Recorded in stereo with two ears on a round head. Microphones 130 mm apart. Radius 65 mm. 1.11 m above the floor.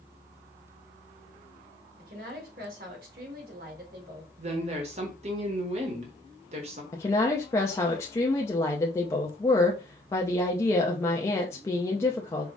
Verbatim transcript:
I cannot express how extremely delighted they both... Then there's something in the wind. There's something... I cannot express how extremely delighted they both were by the idea of my aunt's being in difficult...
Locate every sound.
2.0 s a woman speaking: 65° right (ahead or behind), 1.8 m
4.4 s a woman speaking: 50° right (ahead or behind), 1.1 m
6.9 s a woman speaking: 20° left (ahead or behind), 0.6 m